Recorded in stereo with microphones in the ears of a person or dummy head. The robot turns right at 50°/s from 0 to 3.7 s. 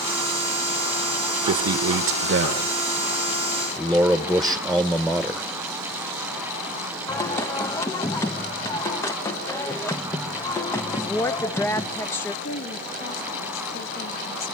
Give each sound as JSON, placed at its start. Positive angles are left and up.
{"t": 1.4, "sound": "a man speaking", "azimuth_deg": -110, "distance_m": 0.7}
{"t": 7.1, "sound": "singing", "side_deg": 15, "distance_m": 1.1}
{"t": 10.9, "sound": "a woman speaking", "side_deg": 10, "distance_m": 0.6}
{"t": 12.4, "sound": "a woman speaking", "side_deg": 80, "distance_m": 2.5}